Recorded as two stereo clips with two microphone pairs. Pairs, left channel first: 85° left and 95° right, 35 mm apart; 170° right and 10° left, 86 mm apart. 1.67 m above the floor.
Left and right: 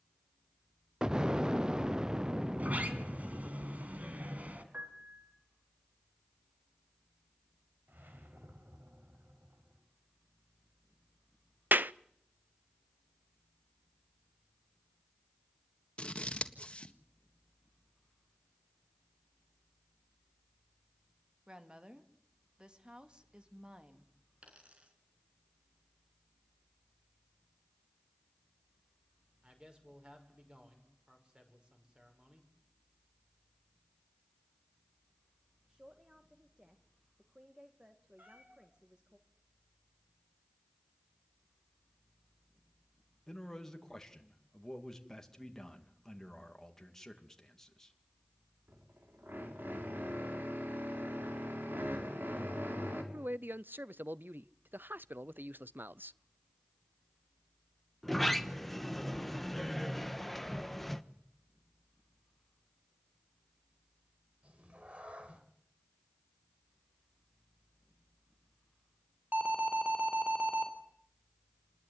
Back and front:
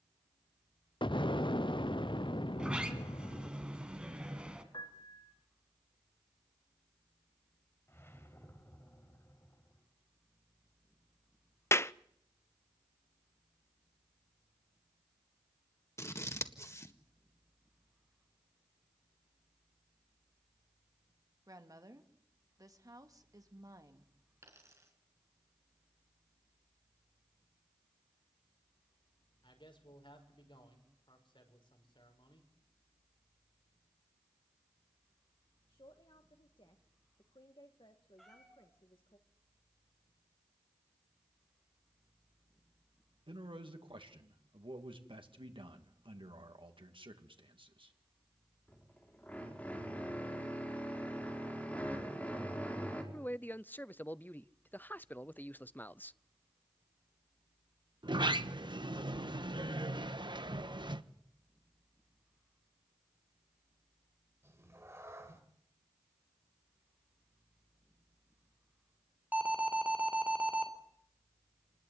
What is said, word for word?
Grandmother, this house is mine. I guess we'll have to be going, Park said with some ceremony. Shortly after his death, the Queen gave birth to a young prince who was called... Then arose the question of what was best to be done under our altered circumstances. Away the unserviceable beauty to the hospital with the useless mouths.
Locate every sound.
1.0 s an explosion: 165° right, 0.5 m
2.5 s a sliding door: 65° right, 2.5 m
4.7 s a piano: 145° right, 4 m
7.9 s a whoosh: 110° right, 4 m
11.7 s a clap: 110° right, 0.6 m
16.0 s scissors: 140° left, 1.6 m
21.5 s a woman speaking: 35° right, 2.5 m
24.4 s a dropped coin: 45° right, 4.5 m
29.4 s a man speaking: 155° right, 6 m
35.7 s a man speaking: 155° right, 2 m
38.2 s a cat meowing: 80° right, 7 m
43.3 s a man speaking: 10° left, 2.5 m
48.7 s a drill: 95° right, 4.5 m
53.1 s a man speaking: 100° right, 0.6 m
58.0 s a sliding door: straight ahead, 1.1 m
64.4 s a cat meowing: 45° right, 3.5 m
69.3 s an alarm: 60° right, 4 m